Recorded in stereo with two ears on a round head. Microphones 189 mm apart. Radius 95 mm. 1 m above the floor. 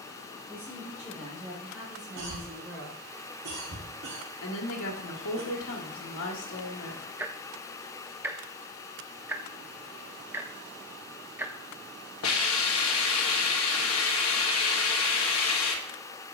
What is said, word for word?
They seem to picture them as having the happiest memories in the world. And then they got to hold their tongues and lie still and rest.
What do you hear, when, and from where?
0.5 s a woman speaking: 10° right (ahead or behind), 4.5 m; by 3.0 s 5° left (ahead or behind), 4 m
2.2 s a cough: 60° right (ahead or behind), 1.6 m
4.4 s a woman speaking: 70° left (ahead or behind), 1.7 m
7.2 s ticking: 10° right (ahead or behind), 0.5 m
12.2 s a hiss: 75° left (ahead or behind), 1.4 m